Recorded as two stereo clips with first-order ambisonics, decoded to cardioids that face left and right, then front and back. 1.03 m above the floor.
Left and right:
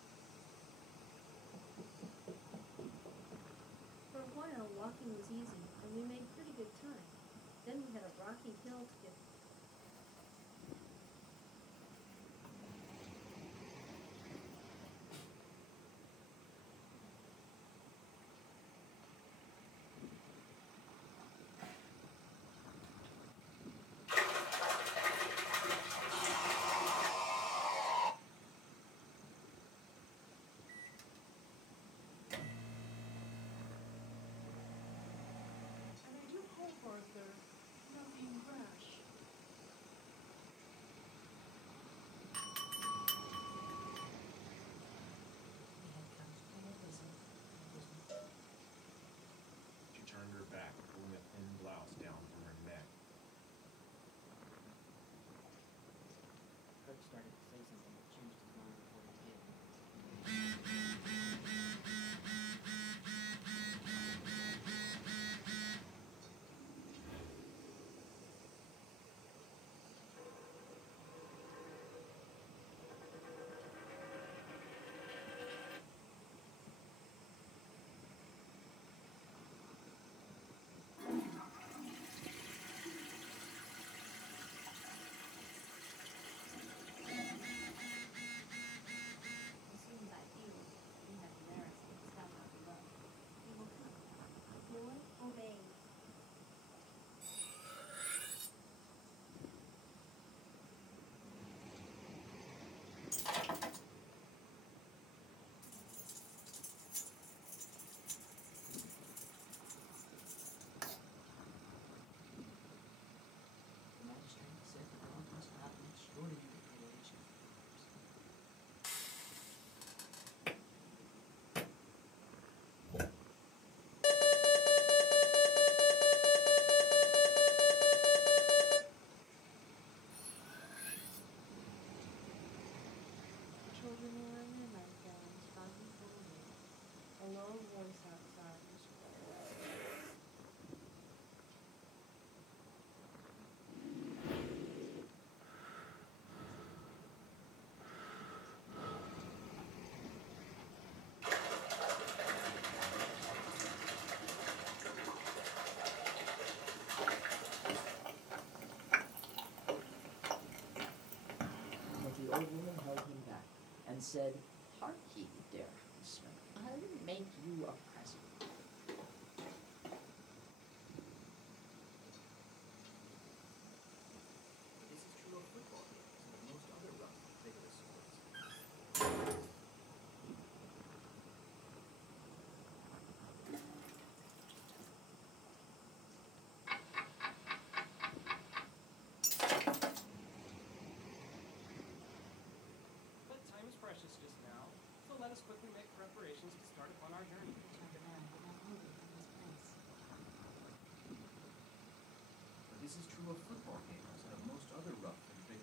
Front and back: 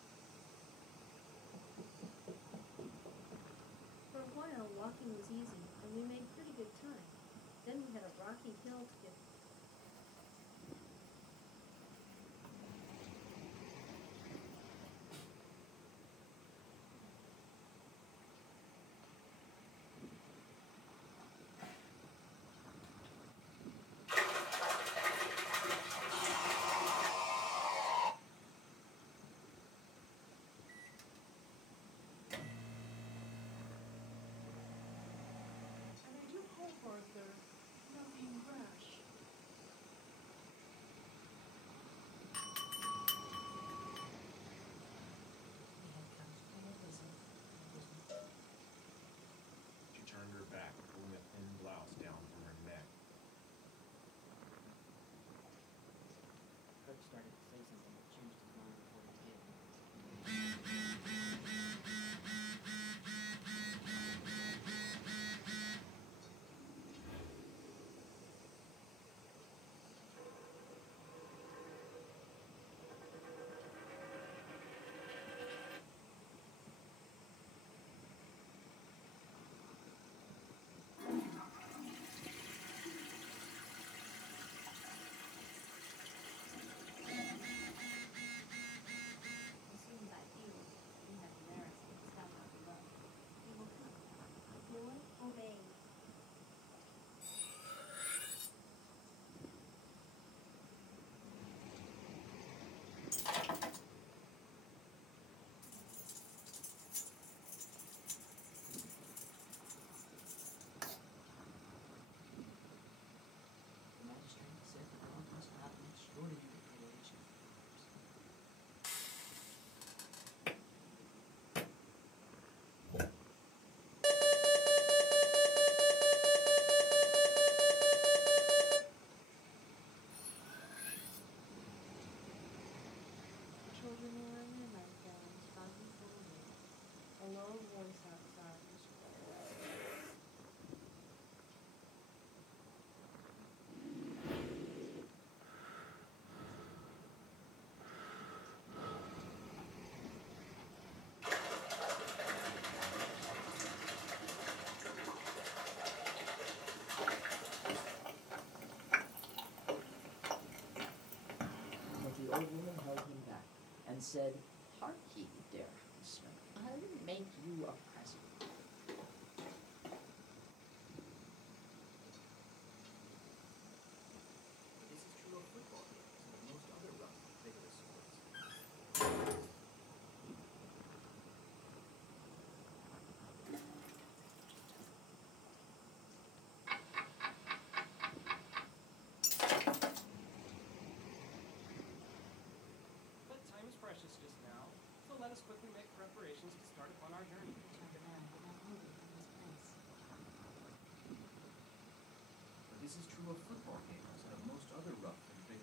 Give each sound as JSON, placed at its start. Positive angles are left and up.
{"t": 1.5, "sound": "footsteps", "azimuth_deg": -65, "distance_m": 1.4}
{"t": 4.1, "sound": "a woman speaking", "azimuth_deg": 0, "distance_m": 0.7}
{"t": 9.2, "sound": "writing", "azimuth_deg": 160, "distance_m": 0.7}
{"t": 15.1, "sound": "a snare drum", "azimuth_deg": 70, "distance_m": 1.0}
{"t": 21.2, "sound": "a cupboard door", "azimuth_deg": -65, "distance_m": 0.5}
{"t": 24.1, "sound": "a splash", "azimuth_deg": 80, "distance_m": 1.0}
{"t": 26.1, "sound": "sawing", "azimuth_deg": 30, "distance_m": 0.9}
{"t": 30.7, "sound": "a microwave", "azimuth_deg": -115, "distance_m": 0.6}
{"t": 36.0, "sound": "a woman speaking", "azimuth_deg": 100, "distance_m": 1.0}
{"t": 42.3, "sound": "a doorbell", "azimuth_deg": -15, "distance_m": 0.6}
{"t": 45.8, "sound": "a woman speaking", "azimuth_deg": 10, "distance_m": 1.4}
{"t": 48.1, "sound": "a cowbell", "azimuth_deg": 30, "distance_m": 0.9}
{"t": 49.9, "sound": "a man speaking", "azimuth_deg": -5, "distance_m": 1.2}
{"t": 56.8, "sound": "a man speaking", "azimuth_deg": 35, "distance_m": 0.6}
{"t": 60.2, "sound": "a phone buzzing", "azimuth_deg": -110, "distance_m": 0.5}
{"t": 66.5, "sound": "a whoosh", "azimuth_deg": 5, "distance_m": 1.3}
{"t": 70.2, "sound": "a dropped coin", "azimuth_deg": 125, "distance_m": 0.7}
{"t": 75.9, "sound": "a splash", "azimuth_deg": -95, "distance_m": 0.6}
{"t": 81.0, "sound": "a toilet flushing", "azimuth_deg": 20, "distance_m": 0.9}
{"t": 87.0, "sound": "a phone buzzing", "azimuth_deg": -165, "distance_m": 0.7}
{"t": 89.7, "sound": "a woman speaking", "azimuth_deg": 0, "distance_m": 1.3}
{"t": 94.5, "sound": "a woman speaking", "azimuth_deg": -35, "distance_m": 1.1}
{"t": 97.2, "sound": "cutlery clinking", "azimuth_deg": -25, "distance_m": 0.6}
{"t": 103.1, "sound": "breaking glass", "azimuth_deg": 15, "distance_m": 1.4}
{"t": 105.6, "sound": "keys jangling", "azimuth_deg": 25, "distance_m": 1.2}
{"t": 110.8, "sound": "writing", "azimuth_deg": -125, "distance_m": 0.7}
{"t": 114.0, "sound": "a man speaking", "azimuth_deg": 25, "distance_m": 1.3}
{"t": 118.8, "sound": "frying", "azimuth_deg": 40, "distance_m": 0.6}
{"t": 120.5, "sound": "a clap", "azimuth_deg": 20, "distance_m": 1.3}
{"t": 124.0, "sound": "an alarm", "azimuth_deg": 115, "distance_m": 0.5}
{"t": 130.1, "sound": "cutlery clinking", "azimuth_deg": 20, "distance_m": 1.4}
{"t": 133.7, "sound": "a woman speaking", "azimuth_deg": -45, "distance_m": 1.2}
{"t": 139.0, "sound": "a zipper", "azimuth_deg": -30, "distance_m": 1.0}
{"t": 143.7, "sound": "a whoosh", "azimuth_deg": 75, "distance_m": 0.5}
{"t": 145.1, "sound": "breathing", "azimuth_deg": -135, "distance_m": 0.9}
{"t": 149.2, "sound": "ticking", "azimuth_deg": 20, "distance_m": 1.4}
{"t": 151.2, "sound": "a splash", "azimuth_deg": -90, "distance_m": 0.7}
{"t": 157.0, "sound": "chewing", "azimuth_deg": -105, "distance_m": 0.8}
{"t": 162.0, "sound": "a man speaking", "azimuth_deg": -120, "distance_m": 0.5}
{"t": 168.4, "sound": "footsteps", "azimuth_deg": 60, "distance_m": 1.2}
{"t": 174.8, "sound": "a man speaking", "azimuth_deg": 50, "distance_m": 0.9}
{"t": 178.3, "sound": "a door slam", "azimuth_deg": -20, "distance_m": 0.8}
{"t": 183.4, "sound": "a toilet flushing", "azimuth_deg": -115, "distance_m": 0.6}
{"t": 186.7, "sound": "ticking", "azimuth_deg": 145, "distance_m": 0.7}
{"t": 189.2, "sound": "breaking glass", "azimuth_deg": 5, "distance_m": 0.8}
{"t": 193.3, "sound": "a man speaking", "azimuth_deg": 90, "distance_m": 0.6}
{"t": 197.6, "sound": "a woman speaking", "azimuth_deg": -50, "distance_m": 0.7}
{"t": 202.7, "sound": "a man speaking", "azimuth_deg": 40, "distance_m": 0.8}